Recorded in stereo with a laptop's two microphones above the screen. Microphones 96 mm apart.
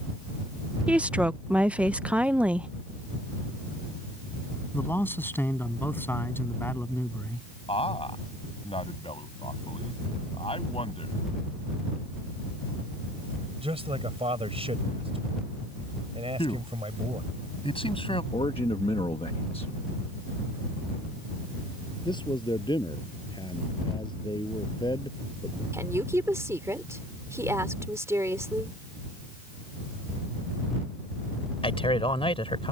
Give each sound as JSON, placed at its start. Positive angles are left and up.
{"t": 0.9, "sound": "a woman speaking", "side_deg": -15}
{"t": 4.7, "sound": "a man speaking", "side_deg": 20}
{"t": 7.7, "sound": "a man speaking", "side_deg": 80}
{"t": 13.6, "sound": "a man speaking", "side_deg": -85}
{"t": 16.4, "sound": "a man speaking", "side_deg": 70}
{"t": 18.3, "sound": "a man speaking", "side_deg": 80}
{"t": 22.1, "sound": "a man speaking", "side_deg": 50}
{"t": 25.7, "sound": "a woman speaking", "side_deg": -30}
{"t": 31.6, "sound": "a man speaking", "side_deg": 70}